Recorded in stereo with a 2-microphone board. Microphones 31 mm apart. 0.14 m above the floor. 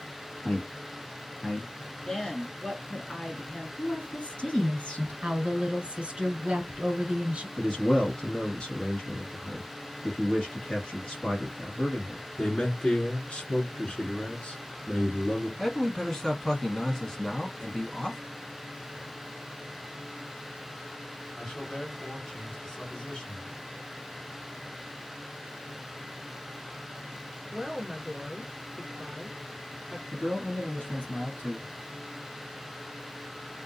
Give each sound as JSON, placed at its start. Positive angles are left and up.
{"t": 0.5, "sound": "a man speaking", "side_deg": 20, "distance_m": 1.5}
{"t": 2.0, "sound": "a woman speaking", "side_deg": 25, "distance_m": 2.0}
{"t": 3.8, "sound": "a woman speaking", "side_deg": 40, "distance_m": 2.5}
{"t": 5.2, "sound": "a woman speaking", "side_deg": -40, "distance_m": 1.5}
{"t": 7.6, "sound": "a man speaking", "side_deg": 25, "distance_m": 1.6}
{"t": 12.4, "sound": "a man speaking", "side_deg": 40, "distance_m": 1.3}
{"t": 15.6, "sound": "a man speaking", "side_deg": 15, "distance_m": 1.1}
{"t": 21.4, "sound": "a man speaking", "side_deg": 30, "distance_m": 1.9}
{"t": 27.5, "sound": "a woman speaking", "side_deg": -5, "distance_m": 1.8}
{"t": 30.1, "sound": "a man speaking", "side_deg": 50, "distance_m": 1.7}